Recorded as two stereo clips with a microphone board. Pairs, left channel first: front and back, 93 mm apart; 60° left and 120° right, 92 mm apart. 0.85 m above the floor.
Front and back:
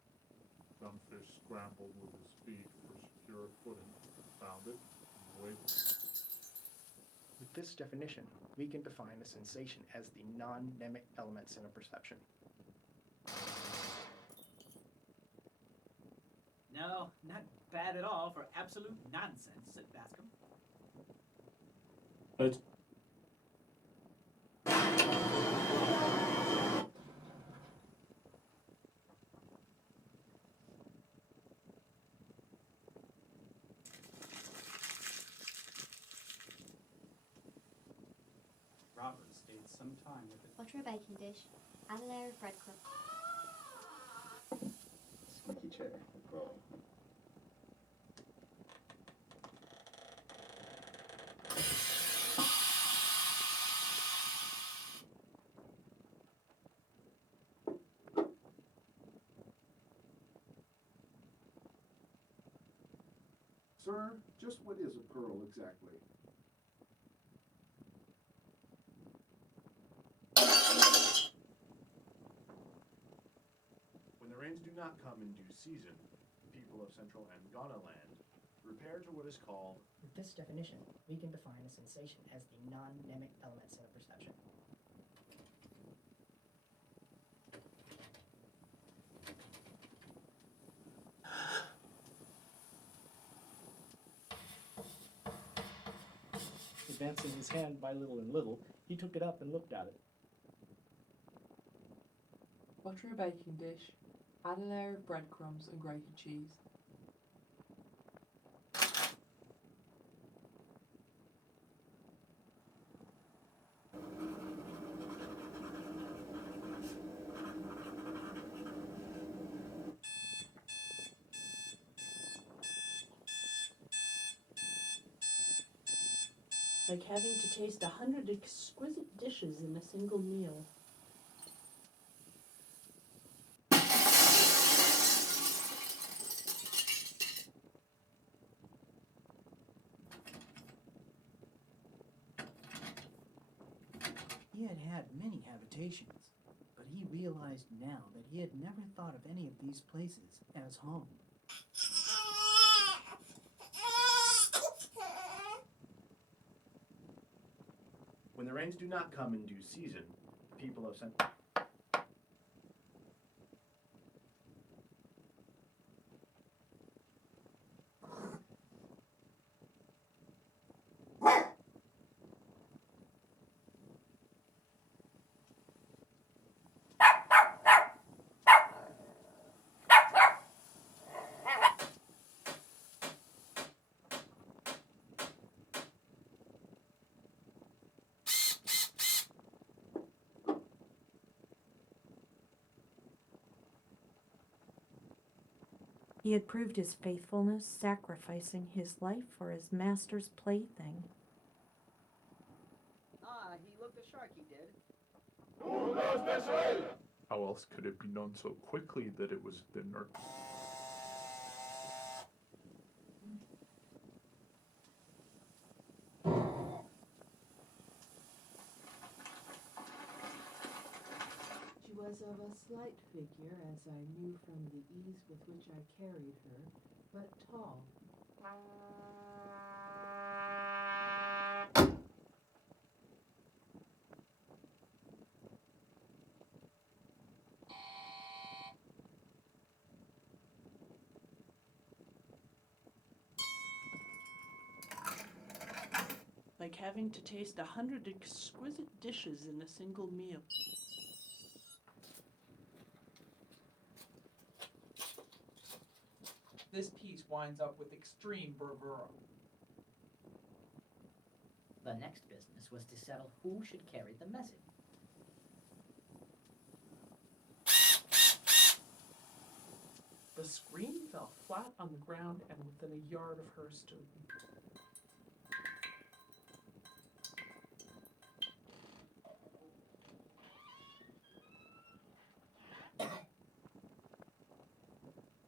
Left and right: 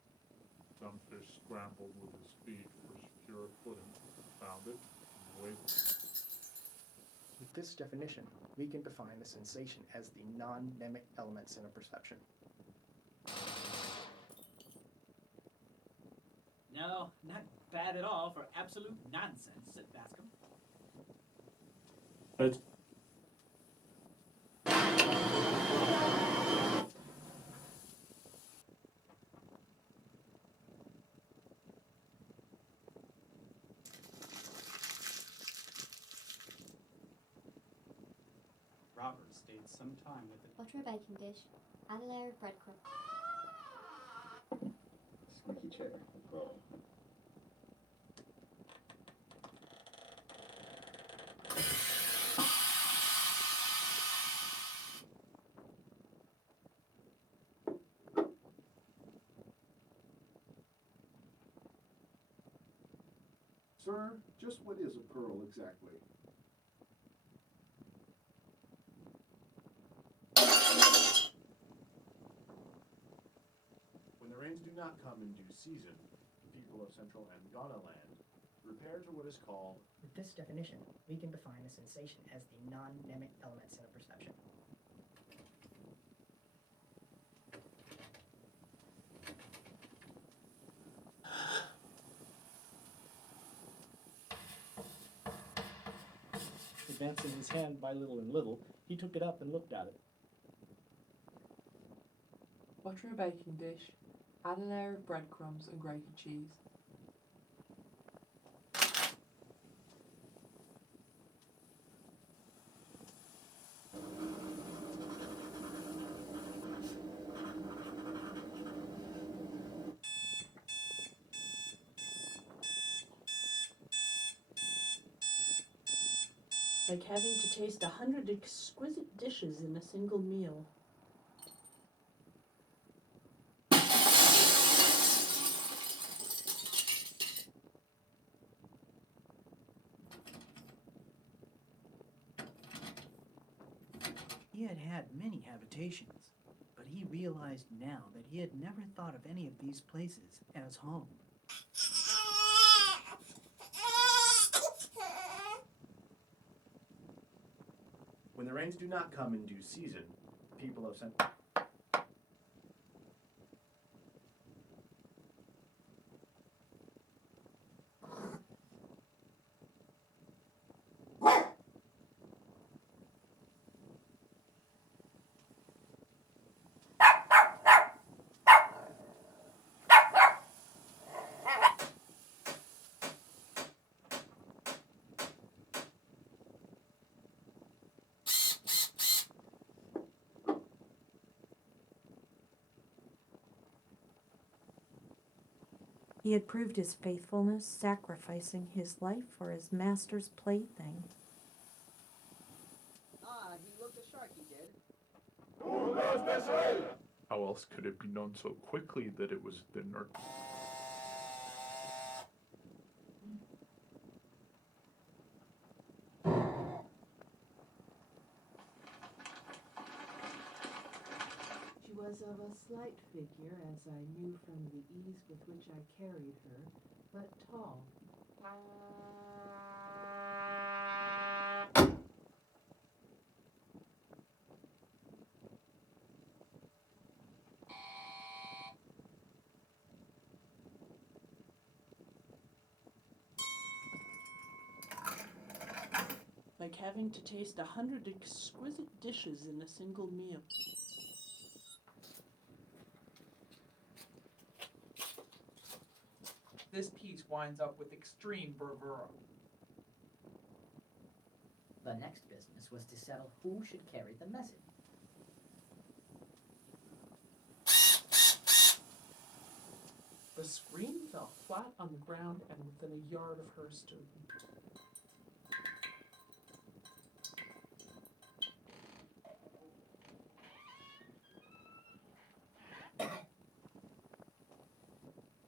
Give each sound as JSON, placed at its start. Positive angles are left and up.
{"t": 0.8, "sound": "a man speaking", "azimuth_deg": 135, "distance_m": 1.2}
{"t": 5.7, "sound": "a bell", "azimuth_deg": -15, "distance_m": 1.0}
{"t": 7.4, "sound": "a man speaking", "azimuth_deg": -75, "distance_m": 0.7}
{"t": 13.3, "sound": "a gunshot", "azimuth_deg": 50, "distance_m": 0.6}
{"t": 16.7, "sound": "a man speaking", "azimuth_deg": -135, "distance_m": 1.0}
{"t": 22.4, "sound": "hammering", "azimuth_deg": -175, "distance_m": 1.4}
{"t": 24.7, "sound": "an alarm", "azimuth_deg": -40, "distance_m": 0.9}
{"t": 26.9, "sound": "a sliding door", "azimuth_deg": -170, "distance_m": 1.6}
{"t": 33.9, "sound": "crumpling", "azimuth_deg": -135, "distance_m": 0.5}
{"t": 39.0, "sound": "a man speaking", "azimuth_deg": 25, "distance_m": 1.4}
{"t": 40.6, "sound": "a woman speaking", "azimuth_deg": -100, "distance_m": 1.1}
{"t": 42.8, "sound": "a squeak", "azimuth_deg": -25, "distance_m": 1.4}
{"t": 44.5, "sound": "a squeak", "azimuth_deg": 50, "distance_m": 0.8}
{"t": 51.5, "sound": "a hiss", "azimuth_deg": 15, "distance_m": 1.5}
{"t": 57.7, "sound": "dishes clattering", "azimuth_deg": -20, "distance_m": 1.0}
{"t": 63.8, "sound": "a man speaking", "azimuth_deg": -140, "distance_m": 2.0}
{"t": 70.4, "sound": "breaking glass", "azimuth_deg": -150, "distance_m": 2.5}
{"t": 74.2, "sound": "a man speaking", "azimuth_deg": 80, "distance_m": 1.2}
{"t": 80.0, "sound": "a man speaking", "azimuth_deg": 175, "distance_m": 2.5}
{"t": 85.2, "sound": "a rattle", "azimuth_deg": 165, "distance_m": 1.3}
{"t": 91.2, "sound": "a gasp", "azimuth_deg": 55, "distance_m": 1.5}
{"t": 94.3, "sound": "writing", "azimuth_deg": 5, "distance_m": 1.5}
{"t": 96.9, "sound": "a man speaking", "azimuth_deg": -135, "distance_m": 0.8}
{"t": 102.8, "sound": "a woman speaking", "azimuth_deg": -10, "distance_m": 1.2}
{"t": 108.7, "sound": "crumpling", "azimuth_deg": -30, "distance_m": 1.2}
{"t": 113.9, "sound": "writing", "azimuth_deg": -135, "distance_m": 1.0}
{"t": 120.0, "sound": "an alarm clock", "azimuth_deg": -155, "distance_m": 2.0}
{"t": 126.9, "sound": "a woman speaking", "azimuth_deg": -165, "distance_m": 2.5}
{"t": 131.4, "sound": "a dropped coin", "azimuth_deg": -145, "distance_m": 2.0}
{"t": 133.7, "sound": "breaking glass", "azimuth_deg": -130, "distance_m": 0.7}
{"t": 140.1, "sound": "a rattle", "azimuth_deg": 70, "distance_m": 1.3}
{"t": 144.5, "sound": "a man speaking", "azimuth_deg": 155, "distance_m": 0.8}
{"t": 151.5, "sound": "a baby crying", "azimuth_deg": -165, "distance_m": 2.0}
{"t": 158.4, "sound": "a man speaking", "azimuth_deg": -70, "distance_m": 1.1}
{"t": 161.2, "sound": "knocking", "azimuth_deg": -80, "distance_m": 0.6}
{"t": 168.0, "sound": "writing", "azimuth_deg": 125, "distance_m": 0.5}
{"t": 171.2, "sound": "a dog barking", "azimuth_deg": 60, "distance_m": 0.8}
{"t": 177.0, "sound": "a dog barking", "azimuth_deg": -65, "distance_m": 0.6}
{"t": 181.8, "sound": "a gunshot", "azimuth_deg": -140, "distance_m": 1.0}
{"t": 188.3, "sound": "a drill", "azimuth_deg": 80, "distance_m": 0.9}
{"t": 189.9, "sound": "dishes clattering", "azimuth_deg": -10, "distance_m": 1.2}
{"t": 196.2, "sound": "a woman speaking", "azimuth_deg": 45, "distance_m": 0.5}
{"t": 203.2, "sound": "a man speaking", "azimuth_deg": -115, "distance_m": 0.9}
{"t": 205.6, "sound": "a shout", "azimuth_deg": 105, "distance_m": 0.7}
{"t": 207.3, "sound": "a man speaking", "azimuth_deg": 10, "distance_m": 0.5}
{"t": 210.1, "sound": "a camera shutter", "azimuth_deg": 10, "distance_m": 0.8}
{"t": 213.2, "sound": "a whoosh", "azimuth_deg": -135, "distance_m": 1.9}
{"t": 216.2, "sound": "an explosion", "azimuth_deg": 175, "distance_m": 2.0}
{"t": 218.6, "sound": "a rattle", "azimuth_deg": -25, "distance_m": 1.5}
{"t": 221.8, "sound": "a woman speaking", "azimuth_deg": -175, "distance_m": 1.5}
{"t": 228.4, "sound": "a trumpet", "azimuth_deg": -125, "distance_m": 1.6}
{"t": 231.8, "sound": "a door slam", "azimuth_deg": 125, "distance_m": 1.0}
{"t": 237.7, "sound": "a buzzer", "azimuth_deg": 175, "distance_m": 2.0}
{"t": 243.4, "sound": "a bell", "azimuth_deg": 20, "distance_m": 1.5}
{"t": 244.8, "sound": "a dropped coin", "azimuth_deg": -100, "distance_m": 0.7}
{"t": 246.6, "sound": "a woman speaking", "azimuth_deg": -100, "distance_m": 0.7}
{"t": 250.5, "sound": "a chime", "azimuth_deg": 40, "distance_m": 1.4}
{"t": 251.9, "sound": "footsteps", "azimuth_deg": 45, "distance_m": 1.1}
{"t": 256.7, "sound": "a woman speaking", "azimuth_deg": 170, "distance_m": 2.0}
{"t": 261.8, "sound": "a man speaking", "azimuth_deg": 75, "distance_m": 1.1}
{"t": 267.7, "sound": "a drill", "azimuth_deg": 105, "distance_m": 0.7}
{"t": 270.4, "sound": "a woman speaking", "azimuth_deg": -110, "distance_m": 1.1}
{"t": 274.3, "sound": "dripping", "azimuth_deg": -115, "distance_m": 0.9}
{"t": 278.7, "sound": "a squeak", "azimuth_deg": 175, "distance_m": 2.5}
{"t": 283.0, "sound": "a cough", "azimuth_deg": 170, "distance_m": 1.9}